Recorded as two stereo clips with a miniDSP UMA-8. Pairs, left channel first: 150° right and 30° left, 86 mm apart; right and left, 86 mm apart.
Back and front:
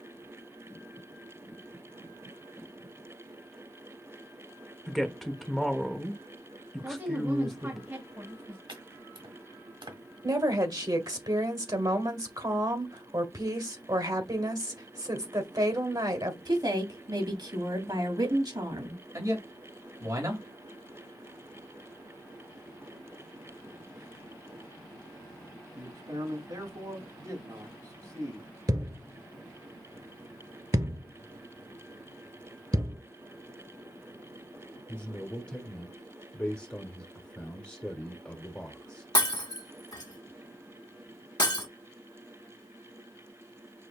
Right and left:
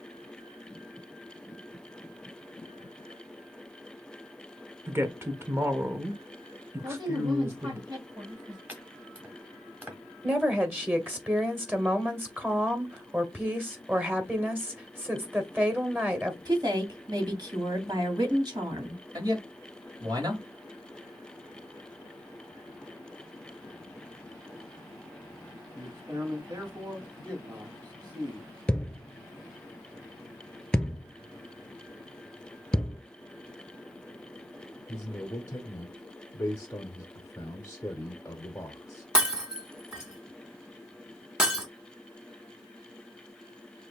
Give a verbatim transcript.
Get to tomorrow. Excuse me. Never had she experienced a moment's calm or peace or happiness since the fatal night of toothache may be cured by a written charm. And yet, why not? The experiment therefore did not succeed. His noble technique, based on his profound study of the box.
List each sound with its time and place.
4.9 s a woman speaking: 125° left, 0.9 m
6.8 s a woman speaking: 85° left, 1.7 m
8.7 s chopping: 25° left, 1.6 m
10.2 s a woman speaking: 30° left, 1.6 m
16.4 s a woman speaking: 60° left, 2.5 m
19.1 s a man speaking: 70° left, 2 m
25.8 s a man speaking: 60° left, 2.5 m
28.7 s a thud: 10° right, 0.7 m
34.9 s a man speaking: 95° right, 1.0 m
39.1 s breaking glass: 175° left, 1.7 m